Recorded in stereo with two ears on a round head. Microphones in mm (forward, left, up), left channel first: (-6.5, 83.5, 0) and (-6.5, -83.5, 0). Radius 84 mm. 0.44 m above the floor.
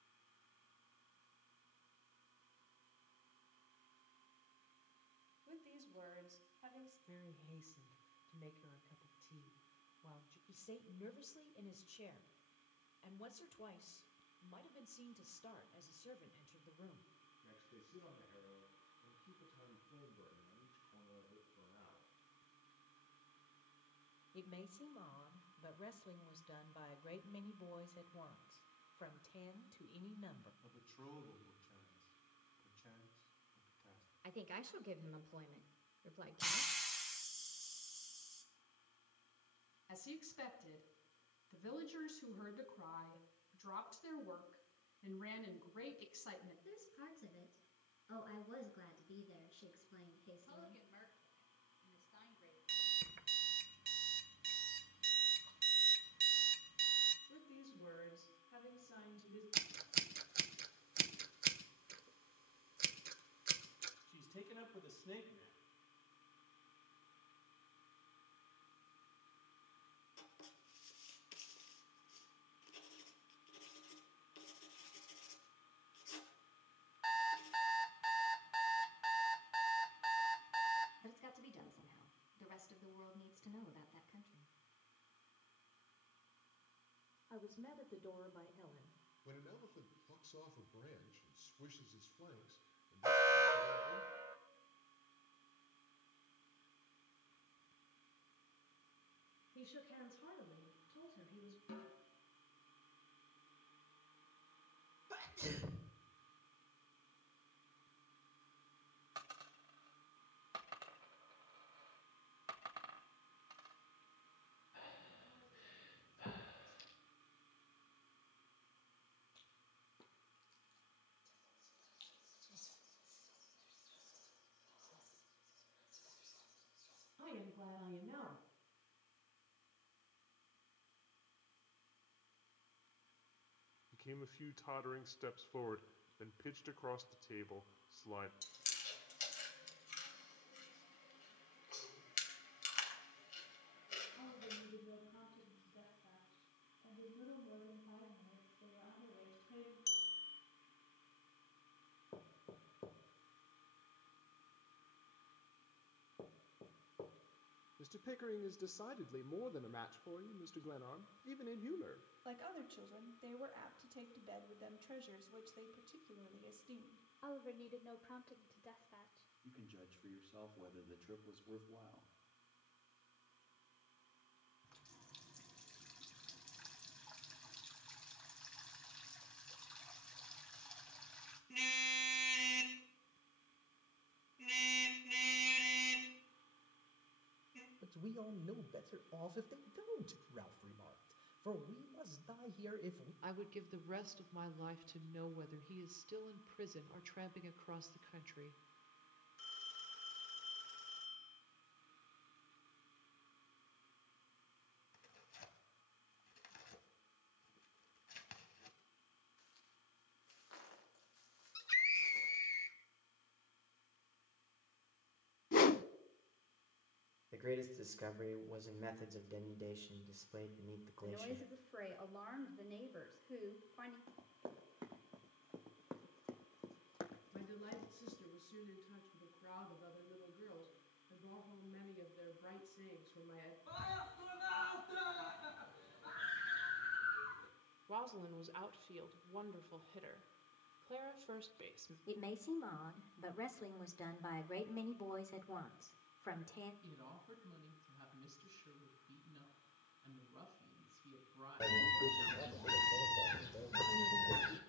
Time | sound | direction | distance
5.5 | a woman speaking | 40° right (ahead or behind) | 2.5 m
7.1 | a woman speaking | 10° left (ahead or behind) | 2.0 m
10.5 | a woman speaking | 35° left (ahead or behind) | 1.7 m
17.4 | a man speaking | 65° left (ahead or behind) | 3.5 m
24.3 | a woman speaking | 30° left (ahead or behind) | 1.4 m
30.6 | a man speaking | 5° left (ahead or behind) | 4 m
34.2 | a woman speaking | 40° right (ahead or behind) | 1.3 m
36.4 | a hiss | centre (ahead or behind) | 3 m
39.9 | a woman speaking | 75° left (ahead or behind) | 3.5 m
46.6 | a woman speaking | 65° left (ahead or behind) | 5 m
50.5 | a woman speaking | 55° left (ahead or behind) | 5 m
52.7 | an alarm clock | 55° right (ahead or behind) | 1.1 m
57.3 | a woman speaking | 80° left | 9.5 m
59.5 | scissors | 50° right (ahead or behind) | 1.0 m
64.1 | a man speaking | 15° left (ahead or behind) | 4.5 m
70.2 | writing | 75° left (ahead or behind) | 2 m
77.0 | an alarm clock | 5° right (ahead or behind) | 1.4 m
81.0 | a woman speaking | 35° left (ahead or behind) | 3.5 m
87.3 | a woman speaking | 10° left (ahead or behind) | 1.6 m
89.2 | a man speaking | 40° left (ahead or behind) | 1.8 m
93.0 | an alarm | 15° right (ahead or behind) | 1.6 m
99.5 | a woman speaking | 70° left (ahead or behind) | 7 m
101.7 | a snare drum | 70° left (ahead or behind) | 7 m
105.1 | a sneeze | 15° right (ahead or behind) | 1.2 m
109.2 | a dropped coin | 20° right (ahead or behind) | 1.5 m
114.7 | breathing | 75° left (ahead or behind) | 6 m
119.3 | a rattle | 25° left (ahead or behind) | 3 m
121.2 | whispering | 55° left (ahead or behind) | 9.5 m
127.2 | a woman speaking | 35° right (ahead or behind) | 3 m
133.9 | a man speaking | 20° left (ahead or behind) | 0.8 m
138.4 | chewing | 40° left (ahead or behind) | 2.5 m
144.2 | a woman speaking | 60° left (ahead or behind) | 9.5 m
149.9 | a clink | 20° left (ahead or behind) | 1.0 m
152.1 | knocking | 30° left (ahead or behind) | 1.1 m
157.8 | a man speaking | 15° left (ahead or behind) | 0.8 m
162.2 | a woman speaking | 25° right (ahead or behind) | 2.5 m
167.2 | a woman speaking | 10° left (ahead or behind) | 1.3 m
169.4 | a man speaking | 5° right (ahead or behind) | 6 m
174.6 | a running tap | 5° left (ahead or behind) | 2 m
181.5 | a car horn | centre (ahead or behind) | 5 m
187.8 | a man speaking | 25° right (ahead or behind) | 1.3 m
193.2 | a woman speaking | 45° right (ahead or behind) | 1.0 m
199.4 | a phone ringing | 75° left (ahead or behind) | 5.5 m
204.9 | tearing paper | 45° left (ahead or behind) | 1.5 m
209.4 | footsteps | 85° left | 9.5 m
211.6 | a scream | 20° left (ahead or behind) | 1.2 m
215.5 | a whoosh | 45° left (ahead or behind) | 0.5 m
217.3 | a man speaking | 15° right (ahead or behind) | 1.6 m
221.0 | a woman speaking | centre (ahead or behind) | 2 m
224.1 | running footsteps | 30° right (ahead or behind) | 3 m
227.3 | a woman speaking | 60° left (ahead or behind) | 6.5 m
233.7 | a scream | 65° left (ahead or behind) | 4 m
237.9 | a woman speaking | 30° right (ahead or behind) | 1.4 m
242.1 | a woman speaking | 15° left (ahead or behind) | 1.5 m
246.8 | a woman speaking | 20° right (ahead or behind) | 5.5 m
251.6 | a scream | 20° left (ahead or behind) | 1.5 m